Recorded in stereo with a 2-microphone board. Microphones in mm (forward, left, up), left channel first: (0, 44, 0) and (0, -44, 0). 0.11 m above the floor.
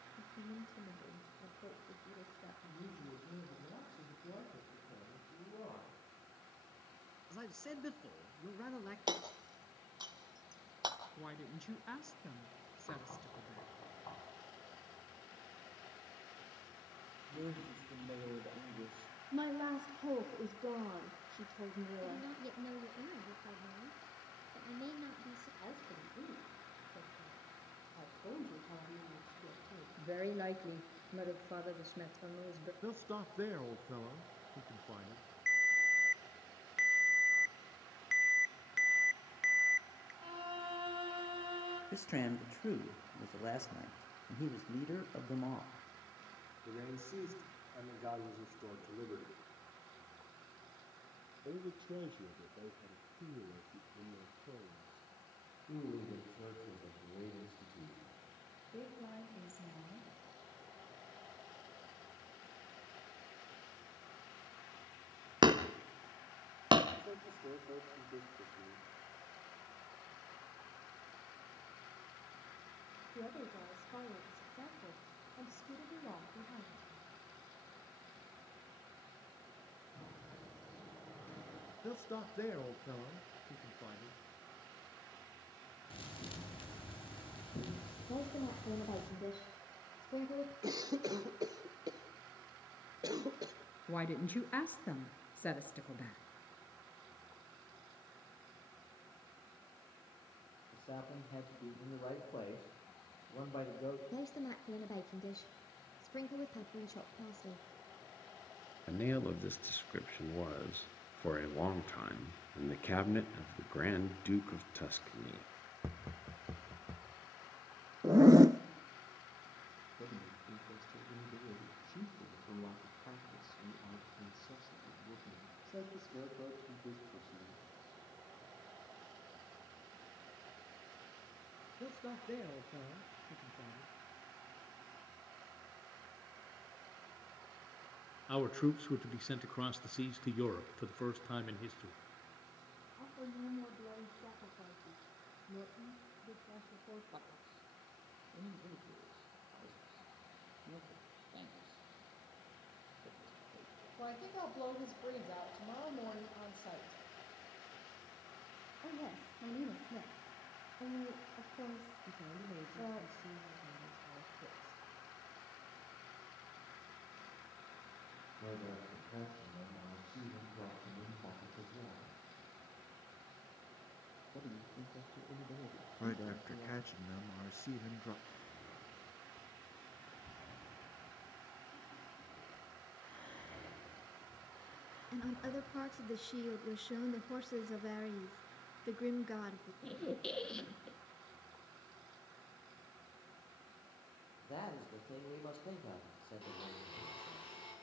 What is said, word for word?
It can intimidate or hurt with little steps. Usually relaxes water performance a lot. As I've said before, you're rather like... Why didn't you ask them? Said a stickleback. Mercy, wailed Angus. My last hope is gone, she told Nora. I do not yet know your age, replied Mary, but I may not be so... As for the age, said Father, I've told you how I managed to obtain. Very likely, muttered Father de Smetana. But just stop there, old fellow, he confided. Tristram the True was the last knight, and he was leader of them all. The rain ceased, and the god was restored to liberty. All the treasure that they had accumulated in their caves. Truly, the church was a great institution. Great Rye is now... Said the Scarecrow suspiciously. The other dolls followed his example and scooted along behind him. Just stop there, old fellow, he confided. Why is there not phone of ice and dish? Scarecrow? Why didn't you ask them? Said a stickleback. The sapling had to be in the right place. One by the goat. Place the mackerel in a baking dish. Sprinkle with pepper and chopped parsley. The nail of this description was, for a long time, in the cabinet of the Grand Duke of Tuscany. Furthermore, the king placed her inability, chiefly from lack of practice in the art of incessantly working, said the Scarecrow to his personage. Just stop there, old fellow, he confided. Our troops were to be sent across the seas to Europe for the first time in history. Offer no more bloody sacrifices, nor eat the flesh of horses. Buckles, any rituals, houses, snorkels, thanks, said Mister Faithful. Well, I think I'll blow his brains out tomorrow morning on sight. Oh yes, my name is Smith. Only, of course... He found an agent well, who soon had matters all fixed. Right after catching them, our seaman brought them in buckets of water. Suddenly, the king placed her inability. Right after catching them, our seaman dropped... And on other parts of the shield were shown the horses of Ares, the grim god of the... That is the thing we must think of, said the lady.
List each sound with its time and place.
0.2 s a woman speaking: 50° left (ahead or behind), 3 m
2.6 s a man speaking: 70° left (ahead or behind), 8 m
7.3 s a man speaking: 5° left (ahead or behind), 1.2 m
9.1 s hammering: 55° right (ahead or behind), 1.9 m
11.2 s a woman speaking: 5° left (ahead or behind), 1.3 m
12.9 s knocking: 70° left (ahead or behind), 7 m
17.3 s a man speaking: 75° right (ahead or behind), 5 m
19.3 s a woman speaking: 55° right (ahead or behind), 2.5 m
22.0 s a woman speaking: 50° right (ahead or behind), 2.5 m
25.6 s a woman speaking: 65° left (ahead or behind), 5.5 m
30.0 s a woman speaking: 40° right (ahead or behind), 2.5 m
32.8 s a man speaking: 25° right (ahead or behind), 1.2 m
35.5 s a ringtone: 5° right (ahead or behind), 0.6 m
40.2 s a violin: 80° right, 5.5 m
41.9 s a man speaking: 30° left (ahead or behind), 2.5 m
46.6 s a man speaking: 25° right (ahead or behind), 4.5 m
51.5 s a man speaking: 65° right (ahead or behind), 2.5 m
55.7 s a man speaking: 75° left (ahead or behind), 6 m
58.7 s a woman speaking: 25° left (ahead or behind), 7 m
65.4 s hammering: 60° right (ahead or behind), 2.5 m
67.0 s a man speaking: 80° right, 5.5 m
73.2 s a woman speaking: 30° left (ahead or behind), 4.5 m
80.0 s a sliding door: 20° left (ahead or behind), 5.5 m
81.8 s a man speaking: 30° left (ahead or behind), 1.9 m
85.9 s a thud: 90° left, 10 m
88.1 s a woman speaking: 55° left (ahead or behind), 2.5 m
90.6 s a cough: 50° right (ahead or behind), 2 m
93.9 s a woman speaking: 20° left (ahead or behind), 1.7 m
100.7 s a man speaking: 75° left (ahead or behind), 6.5 m
104.1 s a woman speaking: 45° left (ahead or behind), 1.6 m
108.9 s a man speaking: 25° left (ahead or behind), 1.3 m
115.8 s tapping: 30° right (ahead or behind), 2 m
118.0 s a zipper: 45° right (ahead or behind), 0.6 m
120.0 s a man speaking: 50° left (ahead or behind), 5 m
125.7 s a man speaking: 5° left (ahead or behind), 5 m
131.8 s a man speaking: 10° left (ahead or behind), 2.0 m
138.3 s a man speaking: 10° left (ahead or behind), 1.2 m
143.0 s a woman speaking: 20° left (ahead or behind), 3.5 m
147.1 s a man speaking: 65° right (ahead or behind), 4.5 m
154.0 s a woman speaking: 65° left (ahead or behind), 5 m
158.8 s a woman speaking: 35° left (ahead or behind), 3.5 m
162.1 s a woman speaking: 30° right (ahead or behind), 2.5 m
168.4 s a man speaking: 70° left (ahead or behind), 7.5 m
174.3 s a man speaking: 60° left (ahead or behind), 2.5 m
176.0 s a man speaking: 30° left (ahead or behind), 1.2 m
178.2 s whispering: 20° left (ahead or behind), 8 m
185.1 s a woman speaking: centre (ahead or behind), 1.4 m
189.8 s a squeak: 10° left (ahead or behind), 1.0 m
194.4 s a man speaking: 75° left (ahead or behind), 6.5 m
196.4 s a blender: 75° left (ahead or behind), 9.5 m